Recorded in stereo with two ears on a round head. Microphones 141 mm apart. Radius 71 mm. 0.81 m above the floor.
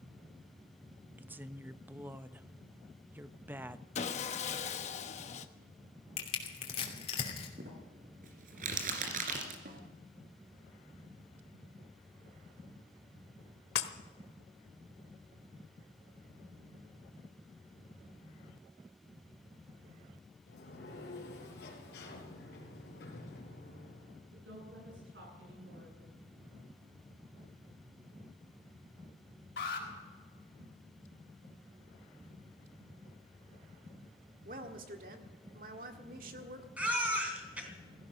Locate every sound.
1.2 s a woman speaking: 15° right (ahead or behind), 0.5 m
4.0 s sawing: 45° left (ahead or behind), 0.9 m
6.2 s crushing: 40° left (ahead or behind), 3 m
7.6 s crumpling: 55° right (ahead or behind), 2.5 m
9.7 s a snare drum: 60° right (ahead or behind), 1.8 m
13.8 s breaking glass: 75° left (ahead or behind), 1.1 m
20.5 s a sliding door: 80° left, 4 m
24.3 s a woman speaking: 85° right, 9 m
29.6 s an alarm: 80° left, 5.5 m
34.5 s a woman speaking: 55° right (ahead or behind), 1.7 m
36.8 s a baby crying: 10° right (ahead or behind), 3 m